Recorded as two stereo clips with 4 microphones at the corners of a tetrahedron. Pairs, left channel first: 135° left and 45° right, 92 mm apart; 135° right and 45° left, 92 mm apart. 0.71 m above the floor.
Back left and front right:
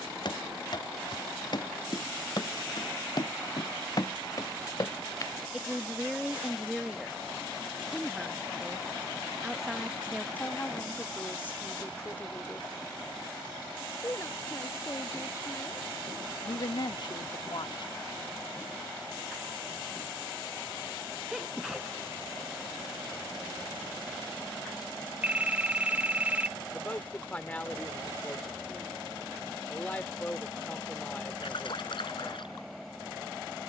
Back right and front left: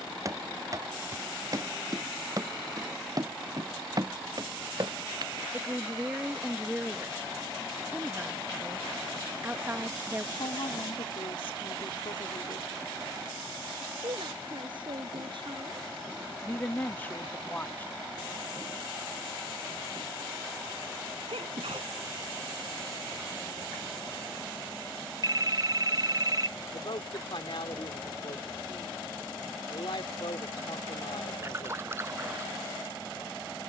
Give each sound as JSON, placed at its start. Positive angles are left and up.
{"t": 0.2, "sound": "running footsteps", "azimuth_deg": 100}
{"t": 5.5, "sound": "a woman speaking", "azimuth_deg": 30}
{"t": 10.3, "sound": "a woman speaking", "azimuth_deg": -155}
{"t": 14.0, "sound": "a woman speaking", "azimuth_deg": 75}
{"t": 16.4, "sound": "a woman speaking", "azimuth_deg": 155}
{"t": 21.3, "sound": "a sneeze", "azimuth_deg": 40}
{"t": 25.2, "sound": "a phone ringing", "azimuth_deg": 25}
{"t": 26.7, "sound": "a man speaking", "azimuth_deg": -150}
{"t": 31.4, "sound": "a splash", "azimuth_deg": 105}